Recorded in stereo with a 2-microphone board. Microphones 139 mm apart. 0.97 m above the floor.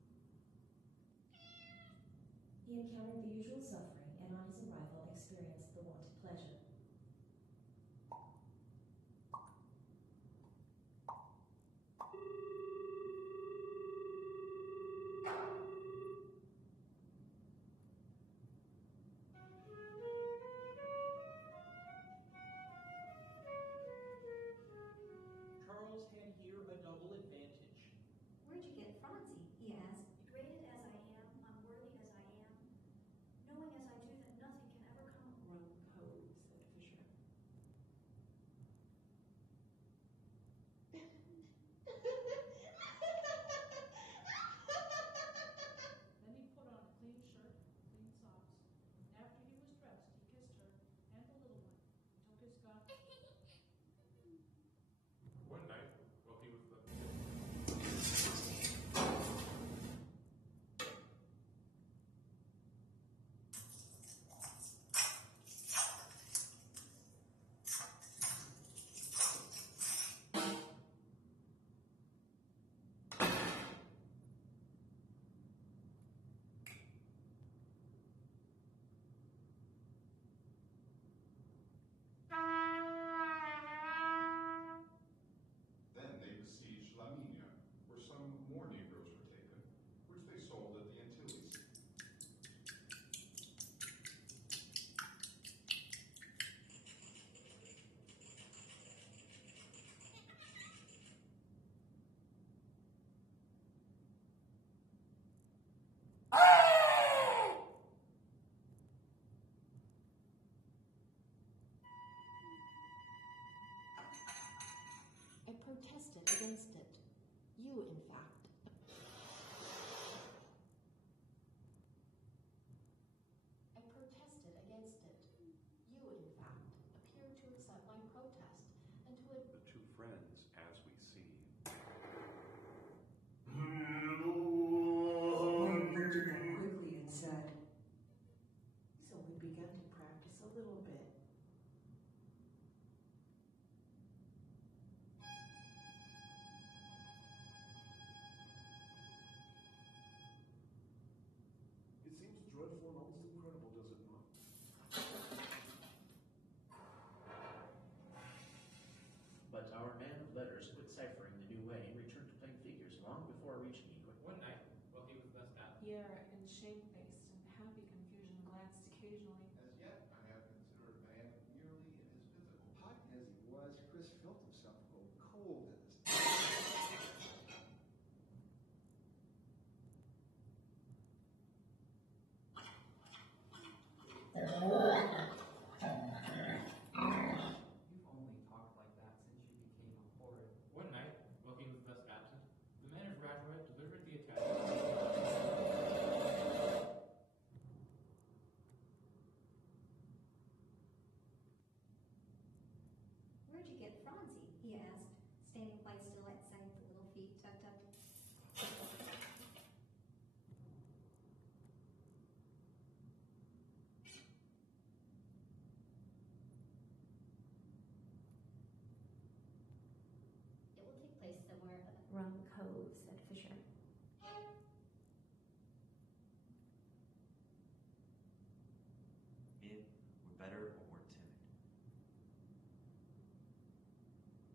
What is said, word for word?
He encountered the usual suffering and on his arrival experienced the wonted pleasure. Charles had here a double advantage. Where'd you get Phronsie? He asked. Degraded as I am, unworthy as I am, knowing as I do that nothing can ever come of Rome Code, said Fisher. Then he put on a clean shirt and clean socks. After he was dressed, he kissed her and the little one, took his gun. One night, while he was left besieged Laminia, where some more Negroes were taken, which they sold at the Antilles. I protested against it. You, in fact. I protested against it. You, in fact, appeared to accept my protest and to ad- The two friends, as we see. One looked at them quickly and said, "He's only begun to practice a little bit." It seems dreadful and almost incredible, does it not? But our man of letters quit ciphering the new way and returned to playing figures long before reaching England. One night, while he was thus out, Pierre, in shamefaced and happy confusion, glanced occasionally. As yet, I have considered a man merely in his physical. Hot as he was, Chris felt himself go cold in his You've only talked like that since you became a horrid. One night, while he was thus absent, the man of Radroyd delivered the attack. Where'd you get Phronsie? He asked, standing quite still outside, the little feet tucked up. Place somewhere Rum Cove, said Fisher. Men were better or more timid.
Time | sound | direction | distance
1.3 | a cat meowing | 70° right (ahead or behind) | 1.0 m
2.7 | a woman speaking | 70° right (ahead or behind) | 1.5 m
8.1 | a pop | 30° right (ahead or behind) | 0.8 m
12.1 | a ringtone | 15° left (ahead or behind) | 1.2 m
15.3 | a clap | 80° right | 1.3 m
19.3 | a flute | 45° left (ahead or behind) | 1.6 m
25.6 | a man speaking | 30° right (ahead or behind) | 2.0 m
28.4 | a woman speaking | 60° left (ahead or behind) | 3 m
30.2 | a woman speaking | 60° left (ahead or behind) | 3.5 m
35.4 | a woman speaking | 70° right (ahead or behind) | 2 m
40.9 | laughter | 55° right (ahead or behind) | 2 m
46.2 | a woman speaking | 5° right (ahead or behind) | 2.0 m
52.9 | a giggle | 65° left (ahead or behind) | 1.2 m
55.5 | a man speaking | 10° right (ahead or behind) | 2.5 m
56.9 | writing | 85° right | 1.3 m
59.0 | breaking glass | 30° left (ahead or behind) | 1.5 m
60.8 | hammering | 70° left (ahead or behind) | 1.5 m
63.5 | tearing paper | centre (ahead or behind) | 1.5 m
70.3 | a snare drum | 45° right (ahead or behind) | 1.8 m
73.1 | a door slam | 15° left (ahead or behind) | 1.0 m
76.7 | a finger snap | 25° right (ahead or behind) | 1.4 m
82.3 | a trumpet | 5° left (ahead or behind) | 0.8 m
85.9 | a man speaking | 40° left (ahead or behind) | 3 m
91.3 | dripping | 5° left (ahead or behind) | 0.8 m
96.6 | a bell | 55° right (ahead or behind) | 3.5 m
100.1 | laughter | 55° right (ahead or behind) | 1.3 m
106.3 | a scream | 20° left (ahead or behind) | 0.5 m
111.8 | a flute | 60° left (ahead or behind) | 0.6 m
114.0 | a doorbell | 25° left (ahead or behind) | 1.4 m
115.5 | a woman speaking | 45° left (ahead or behind) | 0.7 m
118.8 | a whoosh | 30° right (ahead or behind) | 3.5 m
123.8 | a woman speaking | 55° left (ahead or behind) | 3.5 m
129.5 | a man speaking | 15° right (ahead or behind) | 0.8 m
131.7 | a gunshot | 20° left (ahead or behind) | 0.8 m
133.5 | singing | 20° right (ahead or behind) | 2.5 m
135.6 | a woman speaking | 30° left (ahead or behind) | 2.5 m
139.0 | a woman speaking | 20° left (ahead or behind) | 2.5 m
145.2 | a violin | 30° left (ahead or behind) | 3 m
152.0 | a man speaking | 80° left | 1.5 m
154.3 | an explosion | 35° right (ahead or behind) | 1.1 m
156.7 | a running tap | 10° left (ahead or behind) | 3 m
159.5 | a man speaking | 60° left (ahead or behind) | 2 m
164.2 | a man speaking | 70° right (ahead or behind) | 1.8 m
165.8 | a woman speaking | 10° left (ahead or behind) | 1.7 m
169.6 | a man speaking | 50° right (ahead or behind) | 3.5 m
172.8 | a man speaking | 70° left (ahead or behind) | 2 m
176.1 | breaking glass | 70° right (ahead or behind) | 3 m
182.6 | chewing | 40° left (ahead or behind) | 1.1 m
187.9 | a man speaking | 15° left (ahead or behind) | 3 m
190.7 | a man speaking | 75° right (ahead or behind) | 2.5 m
194.4 | a drill | 75° right (ahead or behind) | 2.5 m
203.5 | a woman speaking | 55° left (ahead or behind) | 1.8 m
207.9 | an explosion | 60° right (ahead or behind) | 1.0 m
214.1 | a guitar | 65° left (ahead or behind) | 0.8 m
220.8 | a woman speaking | 50° left (ahead or behind) | 1.6 m
222.1 | a woman speaking | 15° left (ahead or behind) | 0.7 m
224.2 | a violin | 50° left (ahead or behind) | 3 m
229.6 | a man speaking | 5° left (ahead or behind) | 1.2 m